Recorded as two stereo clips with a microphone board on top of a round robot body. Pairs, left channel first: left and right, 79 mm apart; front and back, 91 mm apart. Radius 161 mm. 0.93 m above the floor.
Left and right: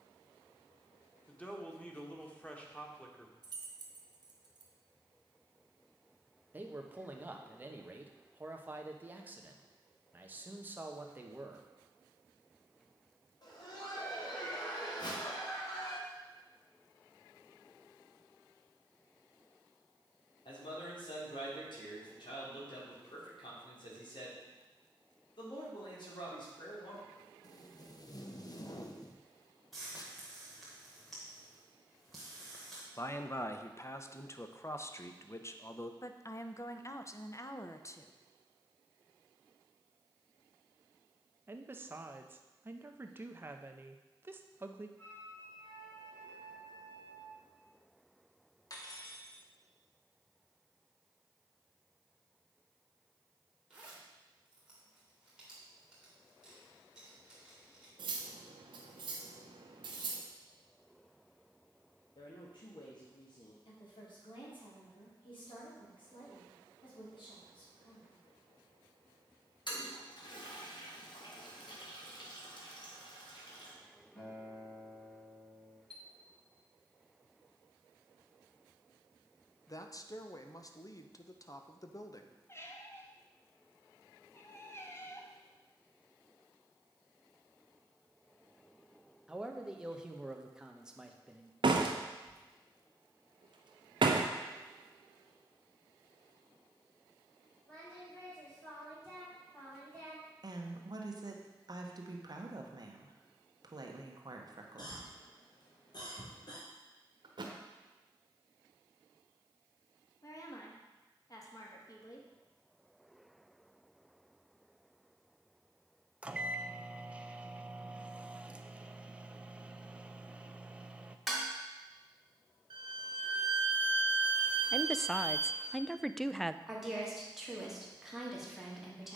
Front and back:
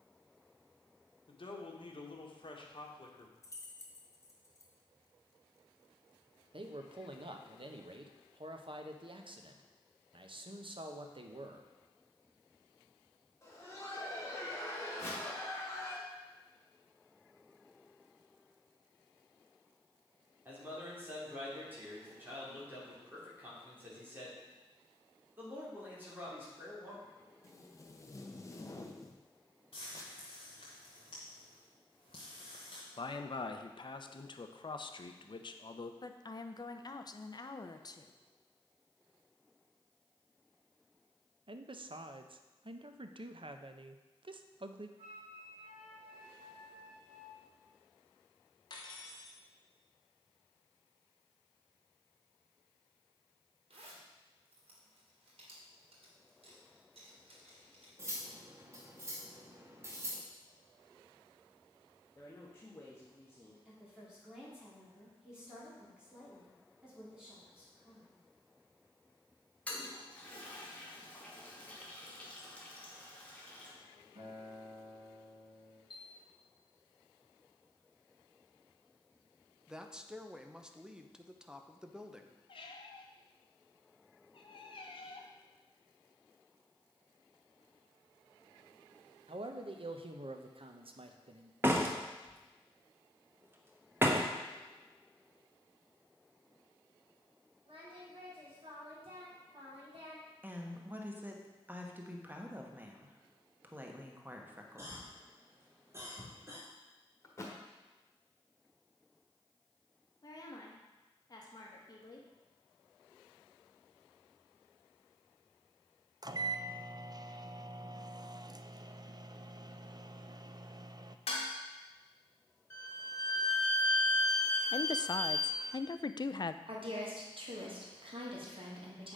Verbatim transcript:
The dough will need a little fresh hop liquor. They were pulling up, at any rate, horrified at the accident. I soon saw what they were. As mother and son dried their tears, the child looked up with perfect confidence as he said, "The Lord will answer Robbie's prayer, won't he?" By and by, he passed into a cross street which, although... But I am going out in an hour or two. And besides, I never do have any. This ugly... There are no two ways of reasoning. At the first glance, however, he started back slightly, as when the shadows were gone. That stairway must lead to the top of the building. However the ill humor of the comments might have been... London Bridge is falling down, falling down. And what is it I have to be proud of, ma'am? Politely inquired Freckles. Where am I? asked Margaret feebly. And besides, I never do have... Our dearest, truest, kindest friend and protector.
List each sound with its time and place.
1.3 s a man speaking: 20° left, 1.7 m
3.4 s keys jangling: 60° right, 1.1 m
6.5 s a man speaking: 155° right, 1.0 m
13.4 s laughter: 60° left, 3 m
15.0 s a whoosh: 65° left, 2.5 m
20.4 s a man speaking: 110° left, 3.5 m
27.4 s tape being pulled: 55° left, 1.0 m
29.7 s frying: 5° left, 0.7 m
33.0 s a man speaking: 35° left, 0.7 m
36.0 s a woman speaking: 40° left, 0.8 m
41.5 s a woman speaking: 155° right, 0.6 m
45.0 s a flute: 165° left, 2.5 m
48.7 s cutlery clinking: 45° left, 1.1 m
53.7 s a zipper: 170° right, 2.0 m
58.0 s cutlery clinking: 120° right, 0.6 m
62.1 s a woman speaking: 65° left, 1.3 m
63.6 s a woman speaking: 100° left, 3 m
69.7 s a toilet flushing: 75° left, 2.5 m
74.2 s a guitar: 145° left, 4 m
75.9 s a chime: 10° left, 1.5 m
79.7 s a woman speaking: 100° left, 1.0 m
82.5 s a squeak: 30° left, 0.8 m
89.3 s a man speaking: 170° right, 0.9 m
91.6 s a door slam: 110° right, 0.8 m
97.7 s singing: 160° left, 3.5 m
100.4 s a woman speaking: 110° right, 1.3 m
104.8 s a cough: 120° left, 1.7 m
107.2 s a thud: 60° right, 1.1 m
110.2 s a woman speaking: 45° left, 1.9 m
116.2 s a microwave: 160° right, 0.6 m
121.3 s dishes clattering: 5° left, 1.5 m
122.7 s a violin: 70° right, 1.0 m
124.7 s a woman speaking: 5° left, 0.5 m
126.7 s a woman speaking: 175° right, 2 m